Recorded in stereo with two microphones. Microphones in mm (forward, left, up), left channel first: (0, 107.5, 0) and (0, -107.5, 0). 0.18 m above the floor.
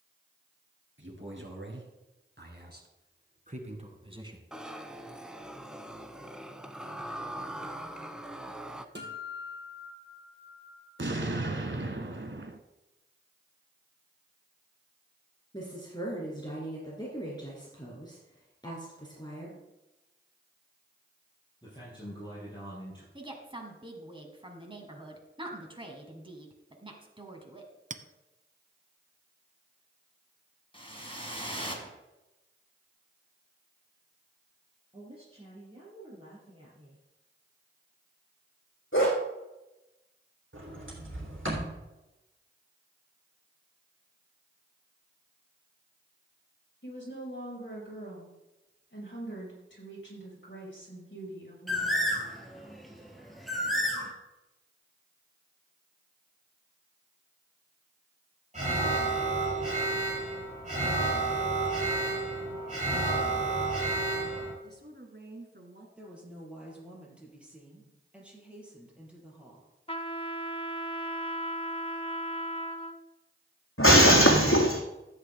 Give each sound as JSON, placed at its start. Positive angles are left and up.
{"t": 1.0, "sound": "a man speaking", "side_deg": -65, "distance_m": 3.0}
{"t": 4.5, "sound": "a zipper", "side_deg": -5, "distance_m": 0.7}
{"t": 8.9, "sound": "a guitar", "side_deg": -55, "distance_m": 2.5}
{"t": 11.0, "sound": "an explosion", "side_deg": -60, "distance_m": 0.8}
{"t": 15.5, "sound": "a woman speaking", "side_deg": 20, "distance_m": 2.5}
{"t": 21.6, "sound": "a man speaking", "side_deg": 20, "distance_m": 5.0}
{"t": 23.1, "sound": "a woman speaking", "side_deg": -25, "distance_m": 1.7}
{"t": 27.9, "sound": "a clink", "side_deg": -35, "distance_m": 0.8}
{"t": 30.7, "sound": "a whoosh", "side_deg": 25, "distance_m": 1.7}
{"t": 34.9, "sound": "a woman speaking", "side_deg": -25, "distance_m": 3.5}
{"t": 38.9, "sound": "a dog barking", "side_deg": 65, "distance_m": 4.0}
{"t": 40.5, "sound": "a sliding door", "side_deg": -65, "distance_m": 3.5}
{"t": 46.8, "sound": "a woman speaking", "side_deg": 55, "distance_m": 5.0}
{"t": 51.7, "sound": "a bird", "side_deg": 0, "distance_m": 2.0}
{"t": 58.5, "sound": "an alarm", "side_deg": -35, "distance_m": 4.5}
{"t": 64.6, "sound": "a woman speaking", "side_deg": -50, "distance_m": 2.0}
{"t": 66.0, "sound": "a woman speaking", "side_deg": -5, "distance_m": 4.5}
{"t": 69.9, "sound": "a trumpet", "side_deg": 25, "distance_m": 0.6}
{"t": 73.8, "sound": "breaking glass", "side_deg": 80, "distance_m": 1.9}